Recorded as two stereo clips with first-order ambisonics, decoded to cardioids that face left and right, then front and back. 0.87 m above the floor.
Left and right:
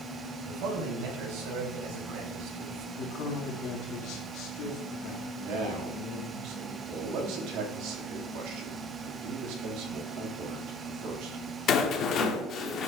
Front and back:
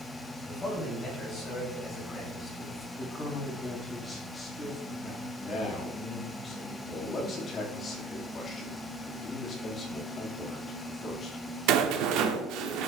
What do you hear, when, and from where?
0.4 s a man speaking: 75° right, 4 m; by 2.9 s 70° right, 1.6 m
3.0 s a man speaking: 75° left, 1.9 m
5.4 s a man speaking: 65° right, 2 m
11.7 s a rattle: 145° left, 1.0 m